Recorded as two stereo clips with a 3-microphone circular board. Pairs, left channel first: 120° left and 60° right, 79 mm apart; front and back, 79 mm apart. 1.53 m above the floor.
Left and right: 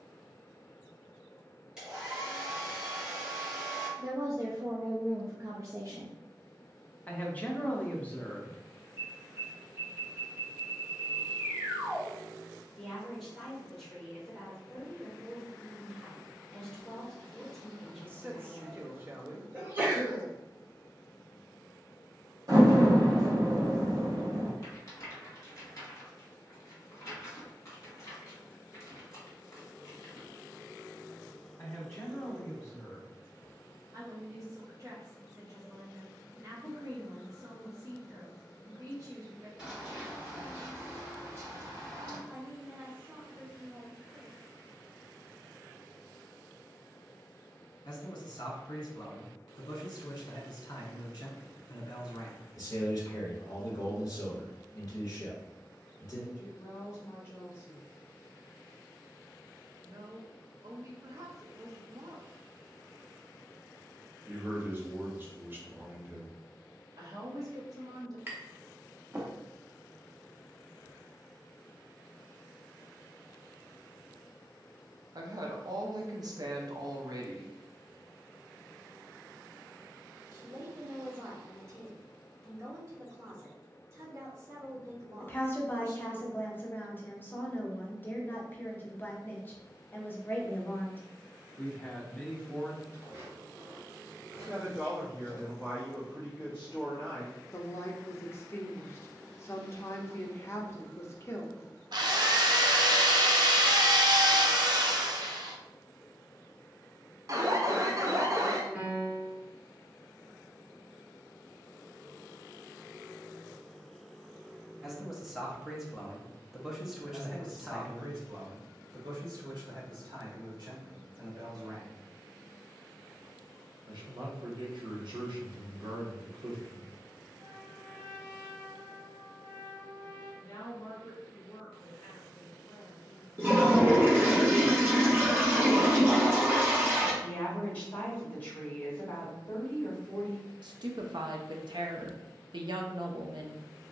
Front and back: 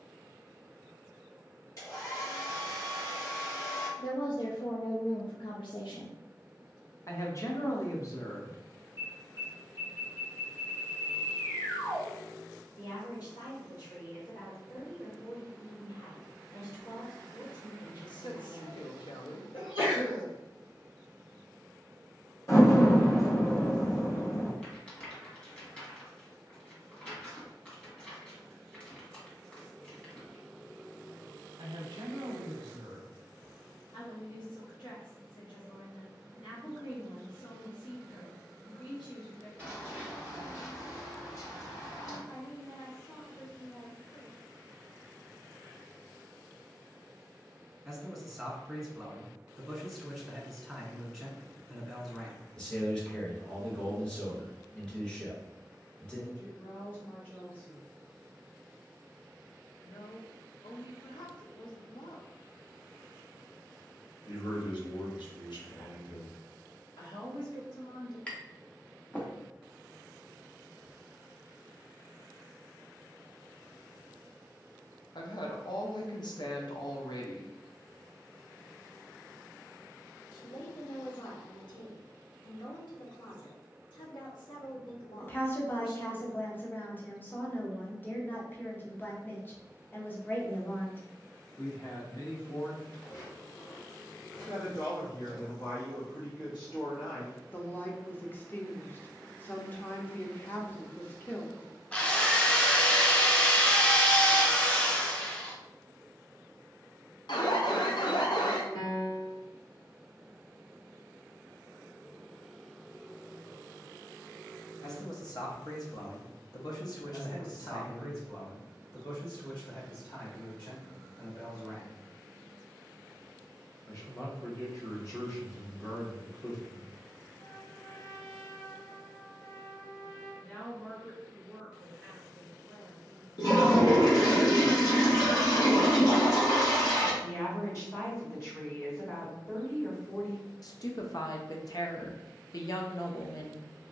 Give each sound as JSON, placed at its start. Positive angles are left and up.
{"t": 1.8, "sound": "a hair dryer", "azimuth_deg": 20, "distance_m": 1.7}
{"t": 4.0, "sound": "a woman speaking", "azimuth_deg": -10, "distance_m": 0.5}
{"t": 7.1, "sound": "a man speaking", "azimuth_deg": 50, "distance_m": 0.7}
{"t": 9.0, "sound": "an alarm", "azimuth_deg": -5, "distance_m": 1.4}
{"t": 12.8, "sound": "a woman speaking", "azimuth_deg": 35, "distance_m": 1.8}
{"t": 18.1, "sound": "a man speaking", "azimuth_deg": 5, "distance_m": 0.8}
{"t": 19.5, "sound": "a sneeze", "azimuth_deg": 5, "distance_m": 1.8}
{"t": 22.5, "sound": "a door slam", "azimuth_deg": -35, "distance_m": 1.1}
{"t": 24.6, "sound": "a rattle", "azimuth_deg": 75, "distance_m": 1.4}
{"t": 31.6, "sound": "a man speaking", "azimuth_deg": 175, "distance_m": 0.7}
{"t": 33.9, "sound": "a woman speaking", "azimuth_deg": -10, "distance_m": 1.1}
{"t": 39.6, "sound": "running footsteps", "azimuth_deg": 0, "distance_m": 1.5}
{"t": 42.3, "sound": "a woman speaking", "azimuth_deg": 0, "distance_m": 1.7}
{"t": 47.9, "sound": "a man speaking", "azimuth_deg": 85, "distance_m": 1.1}
{"t": 52.5, "sound": "a man speaking", "azimuth_deg": 75, "distance_m": 1.8}
{"t": 56.4, "sound": "a woman speaking", "azimuth_deg": 60, "distance_m": 1.3}
{"t": 59.8, "sound": "a woman speaking", "azimuth_deg": -15, "distance_m": 0.8}
{"t": 64.3, "sound": "a man speaking", "azimuth_deg": 5, "distance_m": 1.0}
{"t": 67.0, "sound": "a woman speaking", "azimuth_deg": -20, "distance_m": 1.2}
{"t": 68.3, "sound": "tapping", "azimuth_deg": -55, "distance_m": 0.7}
{"t": 75.2, "sound": "a woman speaking", "azimuth_deg": -25, "distance_m": 0.6}
{"t": 80.3, "sound": "a woman speaking", "azimuth_deg": -5, "distance_m": 1.5}
{"t": 85.2, "sound": "a woman speaking", "azimuth_deg": 60, "distance_m": 0.7}
{"t": 91.6, "sound": "a man speaking", "azimuth_deg": 45, "distance_m": 1.0}
{"t": 92.9, "sound": "footsteps", "azimuth_deg": -30, "distance_m": 1.6}
{"t": 94.4, "sound": "a man speaking", "azimuth_deg": 5, "distance_m": 1.1}
{"t": 97.5, "sound": "a woman speaking", "azimuth_deg": 65, "distance_m": 0.7}
{"t": 101.9, "sound": "a drill", "azimuth_deg": -75, "distance_m": 0.5}
{"t": 107.3, "sound": "an alarm", "azimuth_deg": -15, "distance_m": 0.6}
{"t": 108.8, "sound": "a piano", "azimuth_deg": 15, "distance_m": 0.8}
{"t": 114.8, "sound": "a man speaking", "azimuth_deg": 25, "distance_m": 0.7}
{"t": 117.1, "sound": "a man speaking", "azimuth_deg": -35, "distance_m": 1.9}
{"t": 123.9, "sound": "a man speaking", "azimuth_deg": -50, "distance_m": 1.2}
{"t": 127.4, "sound": "a trumpet", "azimuth_deg": -50, "distance_m": 0.9}
{"t": 130.4, "sound": "a woman speaking", "azimuth_deg": 75, "distance_m": 1.4}
{"t": 133.4, "sound": "a toilet flushing", "azimuth_deg": -5, "distance_m": 0.9}
{"t": 137.2, "sound": "a woman speaking", "azimuth_deg": 50, "distance_m": 1.7}
{"t": 140.6, "sound": "a woman speaking", "azimuth_deg": -40, "distance_m": 0.6}